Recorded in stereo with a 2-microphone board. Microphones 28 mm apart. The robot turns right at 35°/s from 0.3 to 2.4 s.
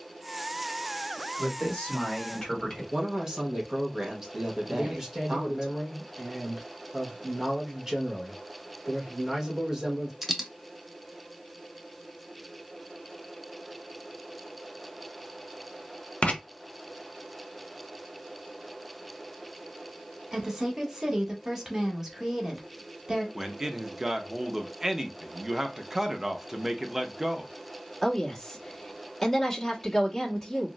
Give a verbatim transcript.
With this, my interpretation. One of our Sunday programs the other day. The understanding of memory and of knowledge generally. The recognizable resemblance. At the sacred city, the first man was created. There. When it has got hold of anything, you have to cut it off to make it let go. Oh, yes. And then I should have to go again with you.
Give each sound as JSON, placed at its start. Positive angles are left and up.
{"t": 1.4, "sound": "a man speaking", "azimuth_deg": 130, "distance_m": 1.7}
{"t": 2.9, "sound": "a woman speaking", "side_deg": -25, "distance_m": 1.2}
{"t": 4.7, "sound": "a man speaking", "side_deg": -15, "distance_m": 1.2}
{"t": 10.2, "sound": "a dropped coin", "side_deg": -10, "distance_m": 0.7}
{"t": 16.2, "sound": "writing", "side_deg": 55, "distance_m": 0.9}
{"t": 20.3, "sound": "a woman speaking", "side_deg": -15, "distance_m": 1.0}
{"t": 23.4, "sound": "a man speaking", "side_deg": -15, "distance_m": 0.5}
{"t": 28.0, "sound": "a woman speaking", "side_deg": 10, "distance_m": 1.2}